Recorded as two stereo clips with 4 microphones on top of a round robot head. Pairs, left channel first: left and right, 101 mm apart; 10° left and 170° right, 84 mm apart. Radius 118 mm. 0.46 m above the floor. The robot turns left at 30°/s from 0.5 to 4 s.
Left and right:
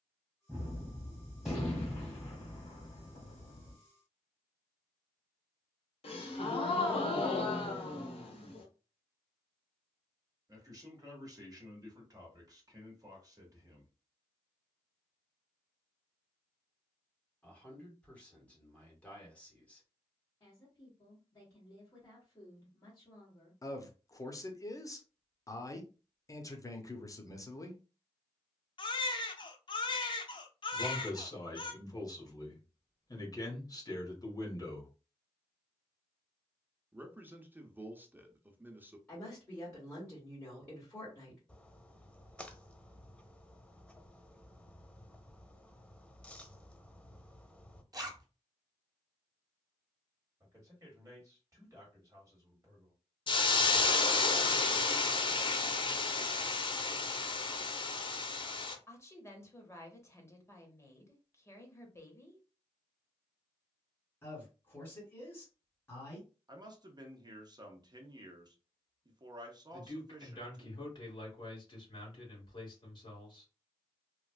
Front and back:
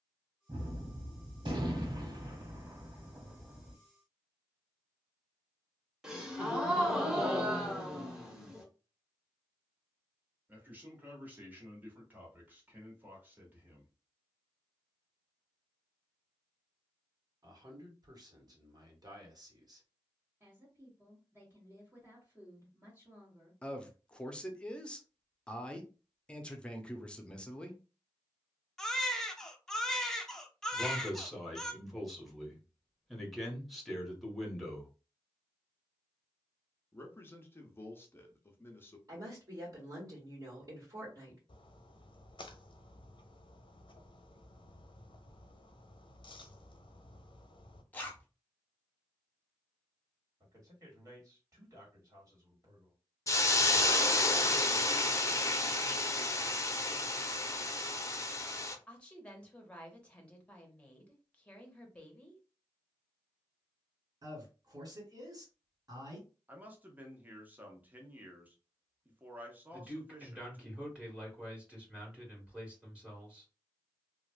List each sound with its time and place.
0.5 s a gunshot: 150° right, 1.7 m; by 3.8 s 110° left, 1.7 m
6.0 s a gasp: 110° left, 1.1 m
10.5 s a man speaking: 115° right, 1.5 m
17.4 s a man speaking: 165° left, 1.6 m
20.4 s a woman speaking: 140° left, 1.8 m
23.6 s a man speaking: 80° left, 0.9 m
28.8 s a baby crying: 95° left, 0.7 m
30.7 s a man speaking: 100° left, 1.5 m
36.9 s a man speaking: 30° right, 0.8 m
39.1 s a woman speaking: 155° left, 1.9 m
41.5 s a splash: 10° left, 0.7 m
47.9 s a zipper: 50° right, 1.0 m
50.4 s a man speaking: 135° right, 1.8 m
53.3 s a hiss: 60° left, 0.7 m
58.9 s a woman speaking: 70° left, 1.2 m
64.2 s a man speaking: 155° left, 2.5 m
66.5 s a man speaking: 110° right, 0.9 m
69.7 s a man speaking: 120° left, 1.9 m